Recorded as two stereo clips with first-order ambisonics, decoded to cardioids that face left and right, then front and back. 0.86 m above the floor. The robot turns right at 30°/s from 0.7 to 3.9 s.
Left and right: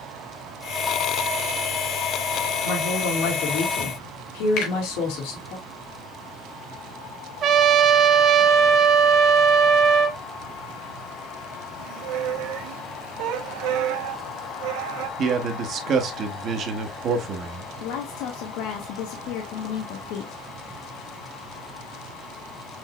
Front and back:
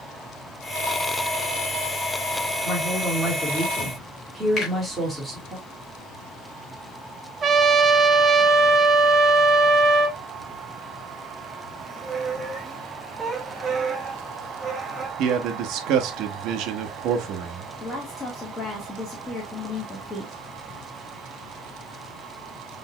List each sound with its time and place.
2.6 s a woman speaking: 60° left, 2 m; by 5.6 s 95° left, 2 m
4.6 s a finger snap: 60° left, 2 m
7.4 s a trumpet: 125° right, 0.6 m
11.8 s a squeak: 105° right, 0.9 m
15.2 s a man speaking: 145° right, 1.0 m
17.8 s a woman speaking: 75° left, 1.0 m